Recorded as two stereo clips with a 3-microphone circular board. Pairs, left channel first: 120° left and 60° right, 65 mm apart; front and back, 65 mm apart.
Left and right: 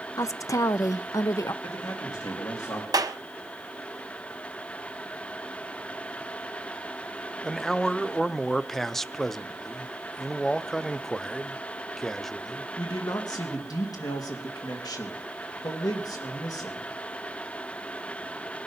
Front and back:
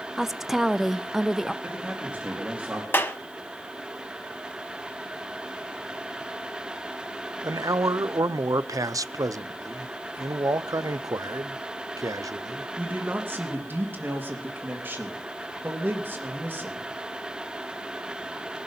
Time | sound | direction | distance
0.2 | a woman speaking | 95° left | 0.7 m
1.6 | a man speaking | 115° left | 2.5 m
2.9 | a clap | 55° right | 1.0 m
7.4 | a man speaking | 155° right | 0.5 m
12.8 | a man speaking | 120° left | 2.5 m